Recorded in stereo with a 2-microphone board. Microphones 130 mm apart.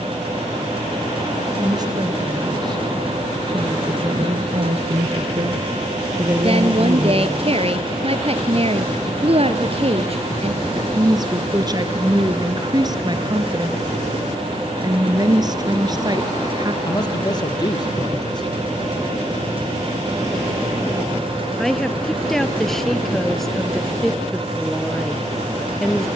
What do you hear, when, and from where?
1.6 s a woman speaking: 30° right (ahead or behind), 5.5 m; by 7.4 s 10° right (ahead or behind), 3.5 m
6.4 s a woman speaking: 50° right (ahead or behind), 1.7 m
10.8 s a woman speaking: 30° right (ahead or behind), 1.6 m
16.9 s a man speaking: 30° left (ahead or behind), 3.5 m
21.6 s a woman speaking: centre (ahead or behind), 1.7 m